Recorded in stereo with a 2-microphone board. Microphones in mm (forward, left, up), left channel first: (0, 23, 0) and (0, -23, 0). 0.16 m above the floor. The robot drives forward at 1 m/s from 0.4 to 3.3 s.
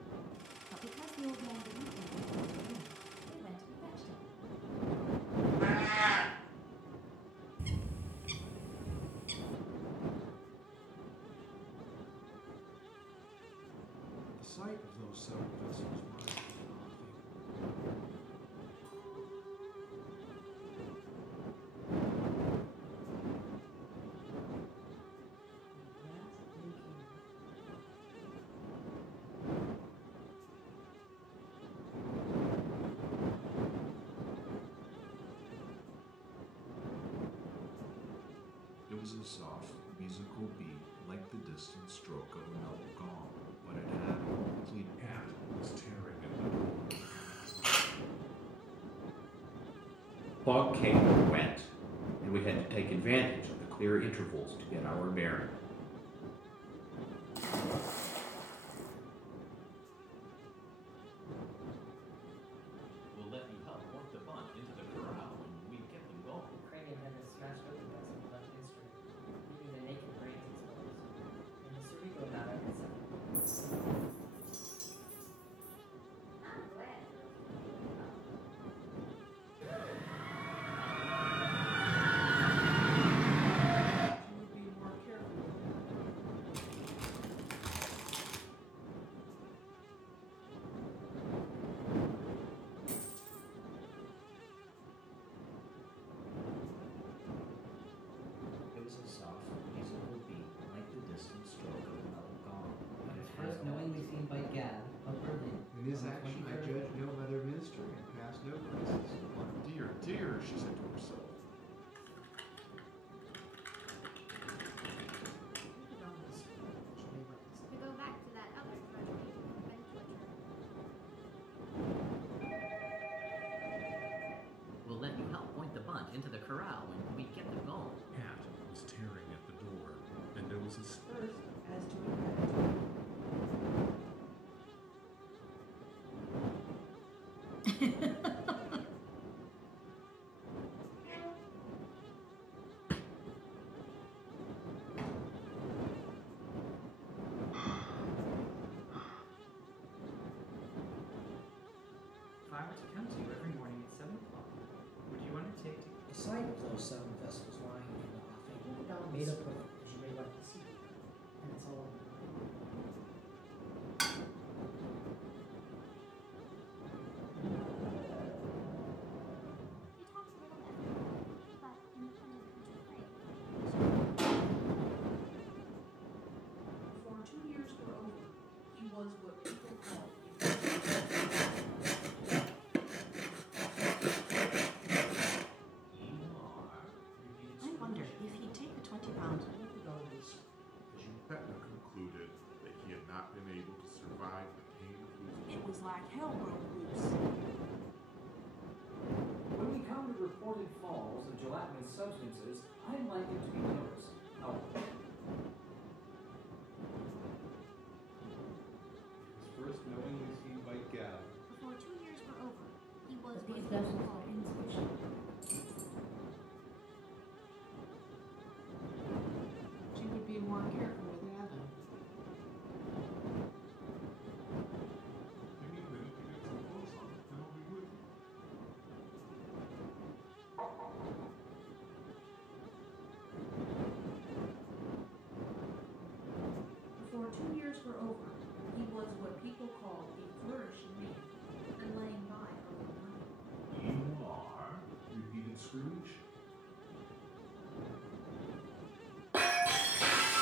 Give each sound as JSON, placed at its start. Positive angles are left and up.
{"t": 0.7, "sound": "a woman speaking", "side_deg": -10, "distance_m": 1.0}
{"t": 5.6, "sound": "a cat meowing", "side_deg": -65, "distance_m": 3.0}
{"t": 7.6, "sound": "a bird", "side_deg": -50, "distance_m": 0.7}
{"t": 14.4, "sound": "a man speaking", "side_deg": 25, "distance_m": 1.2}
{"t": 16.2, "sound": "crushing", "side_deg": 55, "distance_m": 1.1}
{"t": 18.9, "sound": "a clink", "side_deg": 25, "distance_m": 3.5}
{"t": 25.7, "sound": "a woman speaking", "side_deg": -10, "distance_m": 3.0}
{"t": 38.9, "sound": "a man speaking", "side_deg": 5, "distance_m": 1.8}
{"t": 45.0, "sound": "a man speaking", "side_deg": 10, "distance_m": 4.0}
{"t": 46.9, "sound": "a camera shutter", "side_deg": 20, "distance_m": 2.0}
{"t": 50.5, "sound": "a man speaking", "side_deg": 45, "distance_m": 2.5}
{"t": 57.4, "sound": "a splash", "side_deg": 85, "distance_m": 0.9}
{"t": 63.1, "sound": "a man speaking", "side_deg": -15, "distance_m": 4.0}
{"t": 66.5, "sound": "a man speaking", "side_deg": -65, "distance_m": 4.5}
{"t": 73.3, "sound": "a clink", "side_deg": -25, "distance_m": 2.5}
{"t": 76.4, "sound": "a woman speaking", "side_deg": -45, "distance_m": 7.0}
{"t": 79.6, "sound": "a scream", "side_deg": -35, "distance_m": 2.0}
{"t": 84.2, "sound": "a woman speaking", "side_deg": 60, "distance_m": 3.0}
{"t": 86.5, "sound": "a crack", "side_deg": 5, "distance_m": 1.5}
{"t": 92.9, "sound": "a dropped coin", "side_deg": 20, "distance_m": 4.5}
{"t": 98.7, "sound": "a man speaking", "side_deg": 10, "distance_m": 3.0}
{"t": 103.0, "sound": "a man speaking", "side_deg": 35, "distance_m": 4.5}
{"t": 105.7, "sound": "a man speaking", "side_deg": 10, "distance_m": 1.4}
{"t": 109.6, "sound": "a man speaking", "side_deg": 10, "distance_m": 1.9}
{"t": 112.0, "sound": "typing on a keyboard", "side_deg": 55, "distance_m": 0.9}
{"t": 115.7, "sound": "a man speaking", "side_deg": 5, "distance_m": 1.5}
{"t": 117.7, "sound": "a woman speaking", "side_deg": -45, "distance_m": 1.4}
{"t": 122.4, "sound": "a doorbell", "side_deg": 0, "distance_m": 4.5}
{"t": 124.8, "sound": "a man speaking", "side_deg": -30, "distance_m": 1.5}
{"t": 128.1, "sound": "a man speaking", "side_deg": 10, "distance_m": 1.5}
{"t": 131.1, "sound": "a woman speaking", "side_deg": -15, "distance_m": 3.5}
{"t": 137.6, "sound": "a giggle", "side_deg": 25, "distance_m": 0.8}
{"t": 141.0, "sound": "a violin", "side_deg": 70, "distance_m": 0.7}
{"t": 142.9, "sound": "a whoosh", "side_deg": 45, "distance_m": 0.8}
{"t": 145.0, "sound": "a door slam", "side_deg": 30, "distance_m": 2.0}
{"t": 147.5, "sound": "breathing", "side_deg": -25, "distance_m": 1.0}
{"t": 152.4, "sound": "a man speaking", "side_deg": 30, "distance_m": 2.5}
{"t": 156.1, "sound": "a man speaking", "side_deg": 20, "distance_m": 2.5}
{"t": 158.6, "sound": "a man speaking", "side_deg": -55, "distance_m": 6.0}
{"t": 164.0, "sound": "dishes clattering", "side_deg": 0, "distance_m": 0.8}
{"t": 167.4, "sound": "an explosion", "side_deg": -55, "distance_m": 3.0}
{"t": 170.0, "sound": "a woman speaking", "side_deg": 15, "distance_m": 1.1}
{"t": 174.2, "sound": "a gunshot", "side_deg": 10, "distance_m": 5.0}
{"t": 176.9, "sound": "a woman speaking", "side_deg": -10, "distance_m": 4.5}
{"t": 179.4, "sound": "sawing", "side_deg": -10, "distance_m": 0.9}
{"t": 185.9, "sound": "a man speaking", "side_deg": 20, "distance_m": 4.5}
{"t": 187.6, "sound": "a woman speaking", "side_deg": -20, "distance_m": 1.4}
{"t": 189.5, "sound": "a man speaking", "side_deg": -25, "distance_m": 5.0}
{"t": 191.3, "sound": "a man speaking", "side_deg": -25, "distance_m": 1.5}
{"t": 195.5, "sound": "a woman speaking", "side_deg": -5, "distance_m": 1.0}
{"t": 199.6, "sound": "a man speaking", "side_deg": -50, "distance_m": 6.0}
{"t": 204.8, "sound": "a snare drum", "side_deg": -70, "distance_m": 7.0}
{"t": 209.2, "sound": "a man speaking", "side_deg": -20, "distance_m": 3.5}
{"t": 211.5, "sound": "a woman speaking", "side_deg": -20, "distance_m": 1.1}
{"t": 213.3, "sound": "a woman speaking", "side_deg": 55, "distance_m": 2.5}
{"t": 215.4, "sound": "keys jangling", "side_deg": 5, "distance_m": 4.0}
{"t": 219.9, "sound": "a woman speaking", "side_deg": 20, "distance_m": 1.7}
{"t": 225.6, "sound": "a man speaking", "side_deg": 10, "distance_m": 1.9}
{"t": 230.6, "sound": "tapping", "side_deg": -15, "distance_m": 5.0}
{"t": 237.0, "sound": "a woman speaking", "side_deg": -55, "distance_m": 3.0}
{"t": 243.7, "sound": "a man speaking", "side_deg": -55, "distance_m": 2.5}
{"t": 249.3, "sound": "breaking glass", "side_deg": -45, "distance_m": 2.5}